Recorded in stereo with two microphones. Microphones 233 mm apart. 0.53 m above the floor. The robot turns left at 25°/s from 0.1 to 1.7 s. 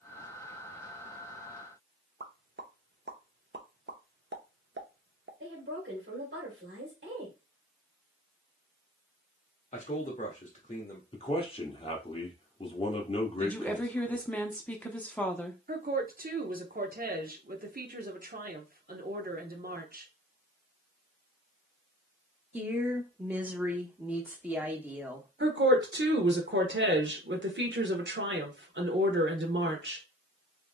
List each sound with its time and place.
2.2 s a pop: 50° right (ahead or behind), 0.7 m
5.4 s a woman speaking: 50° right (ahead or behind), 1.9 m
9.7 s a man speaking: 30° left (ahead or behind), 1.2 m
11.1 s a man speaking: 25° left (ahead or behind), 1.0 m
13.4 s a woman speaking: 5° left (ahead or behind), 0.7 m
15.7 s a woman speaking: 40° right (ahead or behind), 0.9 m
22.5 s a woman speaking: 5° right (ahead or behind), 0.8 m
25.4 s a woman speaking: 50° right (ahead or behind), 1.1 m